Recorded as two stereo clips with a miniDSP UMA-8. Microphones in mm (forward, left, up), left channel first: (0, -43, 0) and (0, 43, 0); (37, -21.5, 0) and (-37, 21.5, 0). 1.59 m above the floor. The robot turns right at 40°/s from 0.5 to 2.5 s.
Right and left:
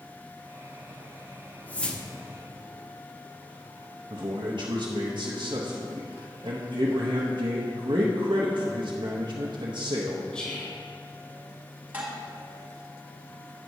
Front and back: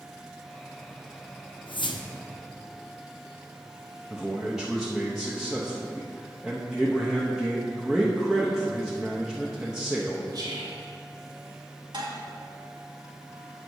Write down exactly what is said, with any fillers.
The voyage was made successfully, and Abraham gained great credit for his management and sailed.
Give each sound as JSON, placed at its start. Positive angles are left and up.
{"t": 1.7, "sound": "a whoosh", "azimuth_deg": -20, "distance_m": 0.7}
{"t": 4.1, "sound": "a man speaking", "azimuth_deg": 65, "distance_m": 0.8}
{"t": 10.3, "sound": "whispering", "azimuth_deg": -170, "distance_m": 2.5}
{"t": 11.9, "sound": "dishes clattering", "azimuth_deg": 160, "distance_m": 1.5}